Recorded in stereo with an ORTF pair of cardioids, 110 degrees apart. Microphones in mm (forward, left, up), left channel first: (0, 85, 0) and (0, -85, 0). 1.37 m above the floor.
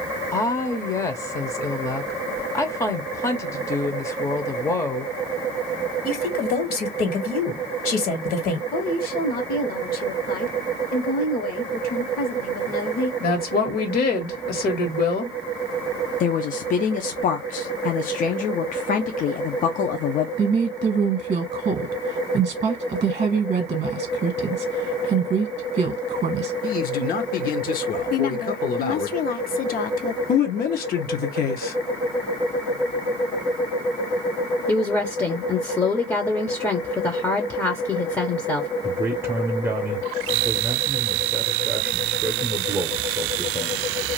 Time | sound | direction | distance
0.3 | a woman speaking | 20° left | 0.7 m
6.0 | a woman speaking | 65° left | 1.4 m
8.7 | a woman speaking | 65° left | 1.2 m
13.2 | a woman speaking | 65° left | 1.2 m
16.2 | a woman speaking | 50° left | 0.5 m
20.4 | a woman speaking | 40° right | 0.9 m
26.6 | a man speaking | 60° left | 0.9 m
28.1 | a woman speaking | 60° left | 0.7 m
30.3 | a woman speaking | 60° left | 0.7 m
34.7 | a woman speaking | 15° left | 0.6 m
38.8 | a man speaking | 15° right | 0.6 m